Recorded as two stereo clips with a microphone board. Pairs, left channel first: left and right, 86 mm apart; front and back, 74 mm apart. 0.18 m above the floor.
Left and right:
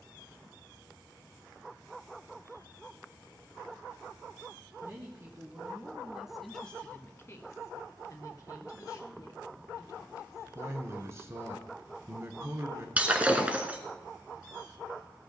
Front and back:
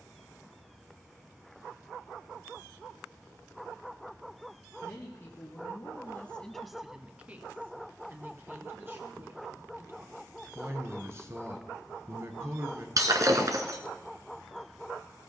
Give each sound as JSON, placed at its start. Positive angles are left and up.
{"t": 4.8, "sound": "a woman speaking", "azimuth_deg": -45, "distance_m": 2.0}
{"t": 10.6, "sound": "a man speaking", "azimuth_deg": -140, "distance_m": 2.0}
{"t": 13.0, "sound": "breaking glass", "azimuth_deg": -160, "distance_m": 1.3}